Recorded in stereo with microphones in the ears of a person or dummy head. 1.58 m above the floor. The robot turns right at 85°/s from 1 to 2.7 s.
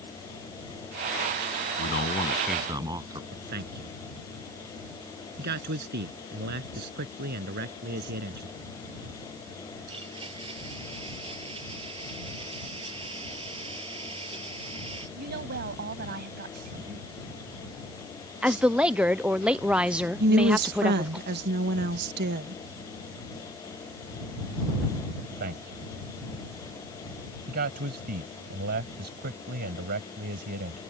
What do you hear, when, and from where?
1.8 s a man speaking: 120° left; by 3.2 s 160° right
3.3 s a man speaking: 55° right (ahead or behind)
9.9 s a blender: 30° right (ahead or behind)
15.2 s a woman speaking: 55° right (ahead or behind)
18.4 s a woman speaking: 5° right (ahead or behind)
20.2 s a woman speaking: 55° right (ahead or behind)
25.2 s a man speaking: 50° right (ahead or behind)